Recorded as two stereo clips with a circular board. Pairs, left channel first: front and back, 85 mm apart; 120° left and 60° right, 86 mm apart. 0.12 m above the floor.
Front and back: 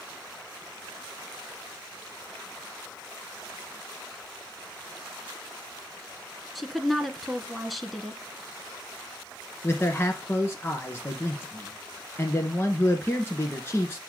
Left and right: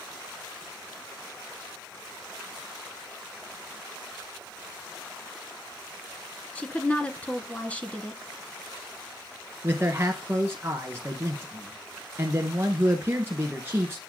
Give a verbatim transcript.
She could not have told why she did it. With their half-closed eyes, they blinked at me, and then one who appeared to be their chief's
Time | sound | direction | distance
6.5 | a woman speaking | 90° left | 1.1 m
9.6 | a man speaking | 30° right | 1.6 m